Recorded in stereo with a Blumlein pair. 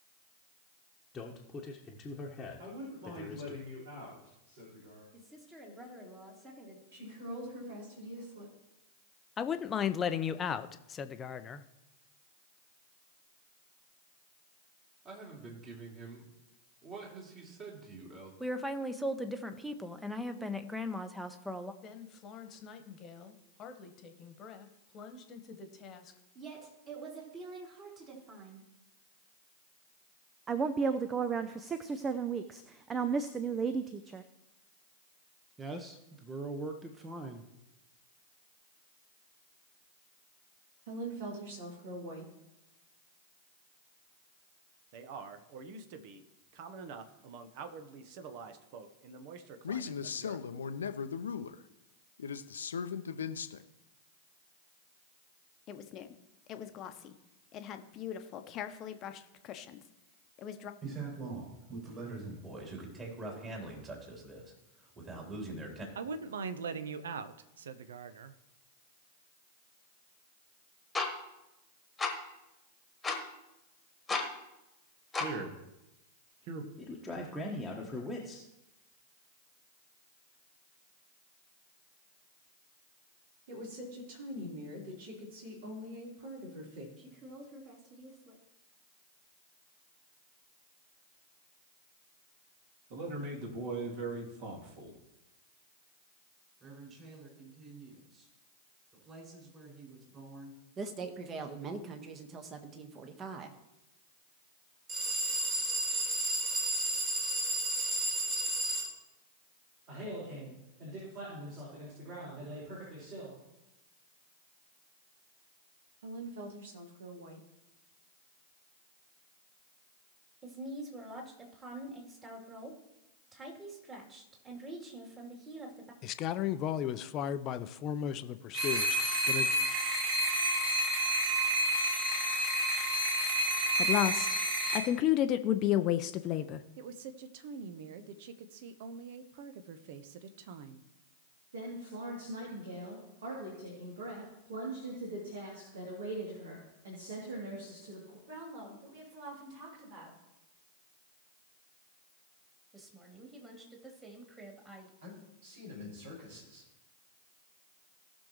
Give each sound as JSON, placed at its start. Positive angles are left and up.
{"t": 1.1, "sound": "a man speaking", "azimuth_deg": 15, "distance_m": 1.3}
{"t": 2.6, "sound": "a man speaking", "azimuth_deg": -60, "distance_m": 4.5}
{"t": 5.1, "sound": "a woman speaking", "azimuth_deg": -15, "distance_m": 2.0}
{"t": 6.9, "sound": "a woman speaking", "azimuth_deg": -60, "distance_m": 6.0}
{"t": 9.4, "sound": "a man speaking", "azimuth_deg": 20, "distance_m": 0.6}
{"t": 15.1, "sound": "a man speaking", "azimuth_deg": -30, "distance_m": 3.5}
{"t": 18.4, "sound": "a woman speaking", "azimuth_deg": 0, "distance_m": 0.9}
{"t": 21.8, "sound": "a woman speaking", "azimuth_deg": 30, "distance_m": 1.4}
{"t": 26.4, "sound": "a woman speaking", "azimuth_deg": -35, "distance_m": 4.0}
{"t": 30.5, "sound": "a woman speaking", "azimuth_deg": -20, "distance_m": 0.6}
{"t": 35.6, "sound": "a man speaking", "azimuth_deg": -15, "distance_m": 0.9}
{"t": 40.9, "sound": "a woman speaking", "azimuth_deg": -55, "distance_m": 3.0}
{"t": 44.9, "sound": "a man speaking", "azimuth_deg": -45, "distance_m": 1.1}
{"t": 49.6, "sound": "a man speaking", "azimuth_deg": 70, "distance_m": 0.7}
{"t": 55.7, "sound": "a woman speaking", "azimuth_deg": 35, "distance_m": 0.9}
{"t": 60.8, "sound": "a man speaking", "azimuth_deg": -30, "distance_m": 6.5}
{"t": 62.4, "sound": "a man speaking", "azimuth_deg": -20, "distance_m": 3.5}
{"t": 66.0, "sound": "a man speaking", "azimuth_deg": -65, "distance_m": 0.7}
{"t": 71.0, "sound": "ticking", "azimuth_deg": 10, "distance_m": 1.6}
{"t": 75.2, "sound": "a man speaking", "azimuth_deg": -45, "distance_m": 1.6}
{"t": 76.8, "sound": "a man speaking", "azimuth_deg": 5, "distance_m": 1.3}
{"t": 83.5, "sound": "a woman speaking", "azimuth_deg": -55, "distance_m": 4.0}
{"t": 87.0, "sound": "a woman speaking", "azimuth_deg": -40, "distance_m": 4.0}
{"t": 92.9, "sound": "a man speaking", "azimuth_deg": -50, "distance_m": 3.0}
{"t": 96.6, "sound": "a woman speaking", "azimuth_deg": -25, "distance_m": 6.0}
{"t": 100.8, "sound": "a woman speaking", "azimuth_deg": -25, "distance_m": 1.5}
{"t": 104.9, "sound": "a bell", "azimuth_deg": -25, "distance_m": 4.0}
{"t": 109.9, "sound": "a man speaking", "azimuth_deg": -40, "distance_m": 5.5}
{"t": 116.0, "sound": "a woman speaking", "azimuth_deg": -60, "distance_m": 2.0}
{"t": 120.4, "sound": "a woman speaking", "azimuth_deg": -20, "distance_m": 3.0}
{"t": 126.0, "sound": "a man speaking", "azimuth_deg": 35, "distance_m": 0.6}
{"t": 128.5, "sound": "a phone ringing", "azimuth_deg": -40, "distance_m": 2.5}
{"t": 133.8, "sound": "a woman speaking", "azimuth_deg": 35, "distance_m": 0.5}
{"t": 136.8, "sound": "a woman speaking", "azimuth_deg": -50, "distance_m": 0.9}
{"t": 141.5, "sound": "a woman speaking", "azimuth_deg": -65, "distance_m": 3.0}
{"t": 148.3, "sound": "a woman speaking", "azimuth_deg": -50, "distance_m": 6.0}
{"t": 152.7, "sound": "a woman speaking", "azimuth_deg": -15, "distance_m": 3.0}
{"t": 155.0, "sound": "a man speaking", "azimuth_deg": -60, "distance_m": 5.5}